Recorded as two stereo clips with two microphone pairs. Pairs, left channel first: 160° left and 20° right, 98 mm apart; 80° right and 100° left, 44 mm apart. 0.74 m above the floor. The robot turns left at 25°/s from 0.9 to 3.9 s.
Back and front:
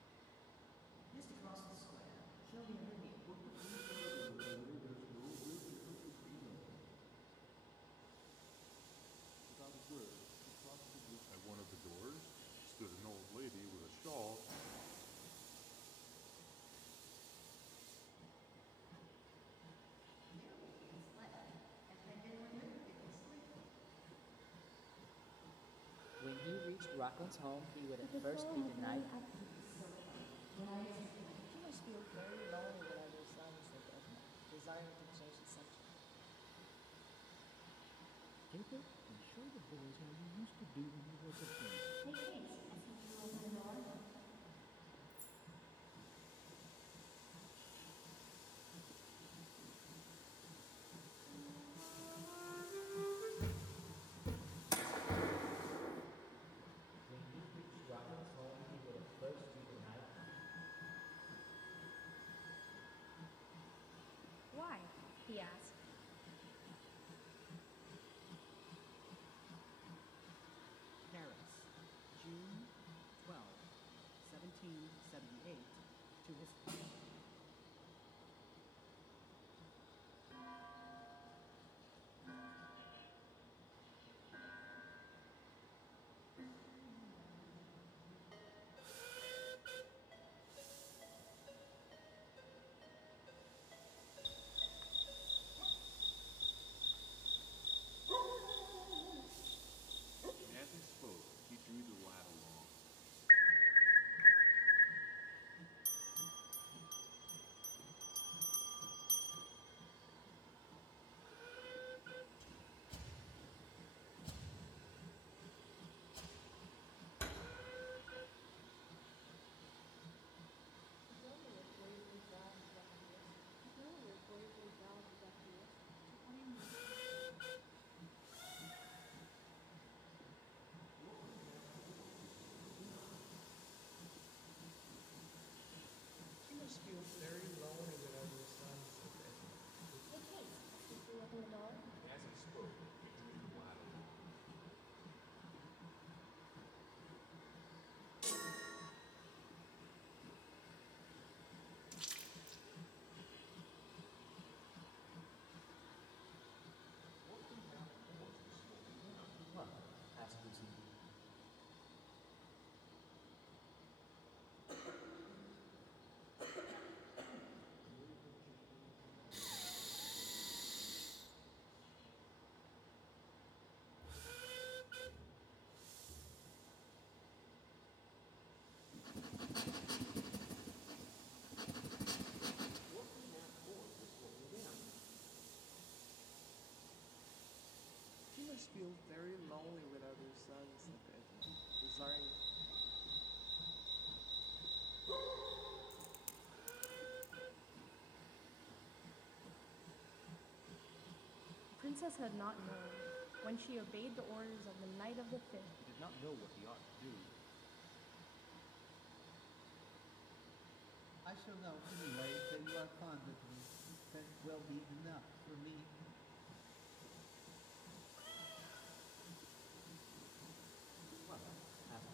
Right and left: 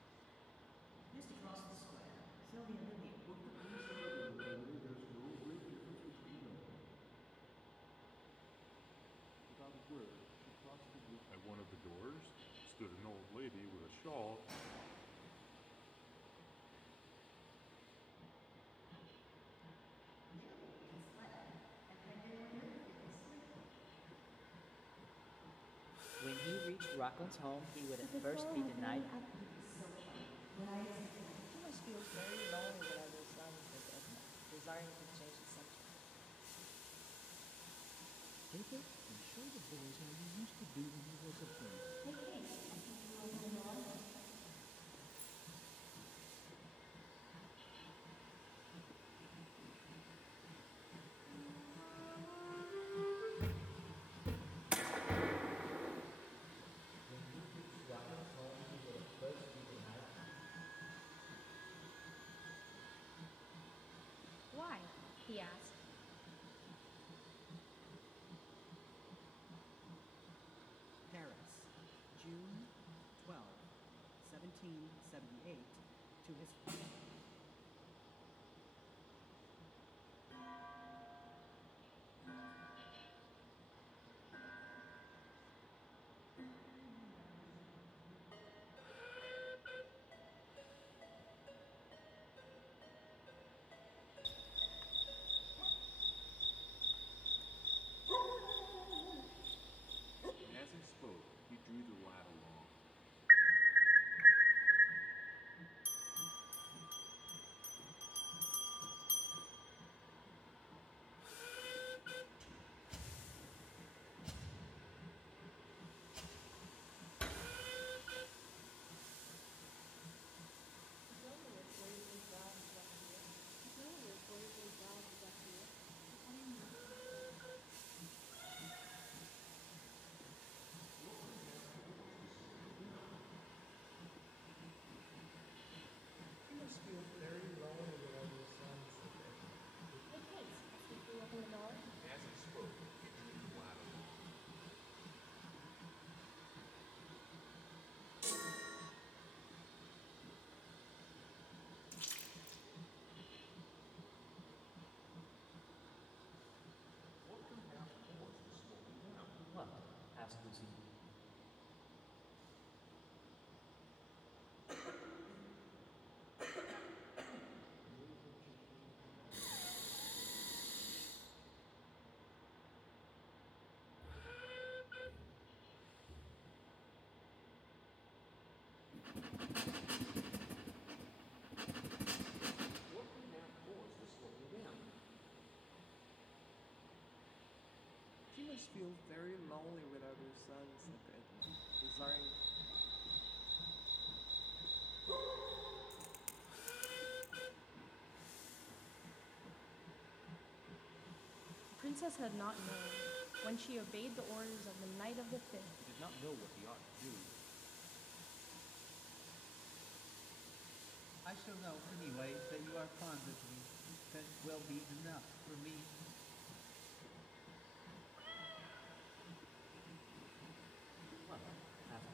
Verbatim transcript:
Just across the square, Sylvia Lindy put the police together. There's no way to put this together. Without a word, she crossed the roof. At one of the doors stood an old lady with a shawl. When he reached Rocco's home, he would at first be denied. He must feel very lonely without his son, said Edna, desiring to change the subject. Take it and show the boys how you used to do when you was a kid. Take it, I think you open the door. Why? He asked. Paris, June twelfth, seventeen seventy-eight, to his As he spoke, he drew the lad along. Feels very lonely without his son, said Edna. Hey, Kate, did you open the door? As he spoke, he drew the lad along. What can happen was this morning now? What? Asked Lucy. He must feel very lonely without his son, said Edna, desiring. The princess had not known, when she obeyed the orders of the Knight of the Fifth. He did not know what he ought to do. I shall know anyway that you are fond of me. That will be enough for me. Well,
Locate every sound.
1.1 s a man speaking: 140° right, 9 m; by 3.1 s 170° left, 9 m
3.2 s a man speaking: 120° right, 5.5 m; by 6.7 s 135° right, 5.5 m
9.5 s a man speaking: 135° right, 1.0 m
11.3 s a man speaking: 55° right, 0.7 m
14.5 s a gunshot: 160° right, 4.5 m
20.4 s a woman speaking: 100° right, 9 m
26.2 s a man speaking: 25° right, 0.6 m
28.0 s a woman speaking: 170° right, 0.8 m
29.3 s a woman speaking: 165° left, 4.5 m
31.5 s a woman speaking: 30° right, 0.9 m
38.5 s a man speaking: 130° left, 0.5 m
42.0 s a woman speaking: 125° right, 5.5 m
45.1 s keys jangling: 110° left, 3 m
51.3 s a flute: 110° right, 2 m
53.4 s a thud: 110° left, 1.0 m
54.7 s a gunshot: 140° left, 1.4 m
57.1 s a man speaking: 95° right, 3 m
60.1 s a violin: 140° right, 1.9 m
64.5 s a woman speaking: 135° right, 0.9 m
71.1 s a man speaking: 95° left, 0.7 m
76.7 s a snare drum: 120° left, 4 m
80.3 s a clunk: 85° right, 9 m
86.6 s a woman speaking: 145° left, 9.5 m
88.3 s a ringtone: 110° right, 5 m
94.2 s a dog barking: 80° right, 1.0 m
100.4 s a man speaking: 95° right, 0.9 m
103.3 s an alarm: 145° left, 0.8 m
105.8 s a bell: 125° left, 2 m
112.4 s a whoosh: 165° left, 4.5 m
117.2 s a door slam: 135° right, 1.6 m
121.1 s a woman speaking: 135° left, 2.5 m
123.6 s a woman speaking: 95° right, 1.4 m
128.3 s a cat meowing: 90° right, 8.5 m
131.0 s a man speaking: 170° right, 7.5 m
136.4 s a woman speaking: 80° left, 2.5 m
140.1 s a woman speaking: 155° left, 2.5 m
141.9 s a man speaking: 150° left, 3 m
148.2 s a chime: 80° left, 0.9 m
151.9 s a splash: 100° right, 1.2 m
157.2 s a man speaking: 145° left, 3 m
159.4 s a man speaking: 145° right, 3.5 m
164.7 s a cough: 165° left, 4 m
167.8 s a man speaking: 120° left, 7 m
169.3 s breathing: 105° right, 0.6 m
174.0 s a thud: 120° left, 5 m
178.9 s breathing: 130° left, 1.2 m
182.9 s a man speaking: 160° right, 2 m
188.3 s a woman speaking: 70° right, 0.7 m
191.4 s a dog barking: 105° left, 6.5 m
195.9 s a crack: 170° left, 1.1 m
201.7 s a woman speaking: 5° left, 0.6 m
205.8 s a man speaking: 150° right, 0.7 m
211.2 s a man speaking: 5° left, 0.8 m
218.2 s a cat meowing: 135° left, 2 m
221.1 s a man speaking: 115° left, 2.5 m